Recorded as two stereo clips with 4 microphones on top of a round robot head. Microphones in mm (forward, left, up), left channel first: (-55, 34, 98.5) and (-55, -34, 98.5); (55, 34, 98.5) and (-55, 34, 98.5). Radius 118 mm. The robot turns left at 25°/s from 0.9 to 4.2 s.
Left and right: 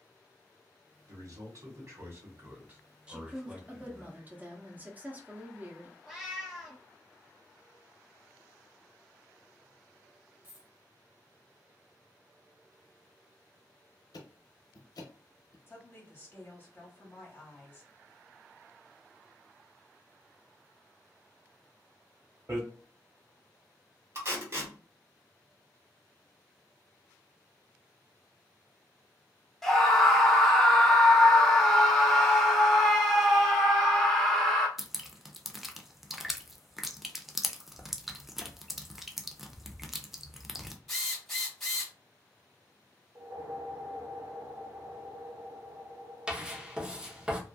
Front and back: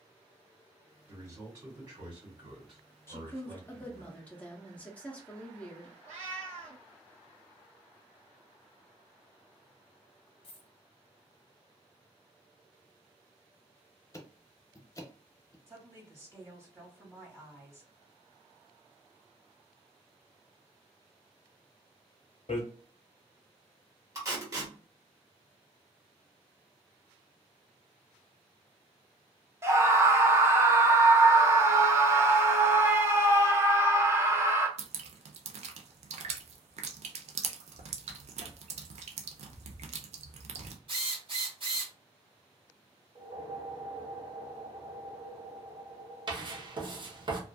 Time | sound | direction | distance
1.1 | a man speaking | 110° right | 1.7 m
3.1 | a woman speaking | 35° right | 0.9 m
6.0 | a cat meowing | 175° right | 0.9 m
10.4 | a dropped coin | 30° right | 0.9 m
14.1 | ticking | 65° left | 0.6 m
15.7 | a woman speaking | 130° left | 1.5 m
22.5 | hammering | 35° right | 0.7 m
24.1 | tape being pulled | 130° right | 1.6 m
29.6 | a scream | 170° left | 1.0 m
34.8 | dripping | straight behind | 0.5 m
40.9 | a drill | 175° left | 1.9 m
43.1 | a whoosh | 120° right | 1.2 m
46.3 | writing | 165° right | 1.0 m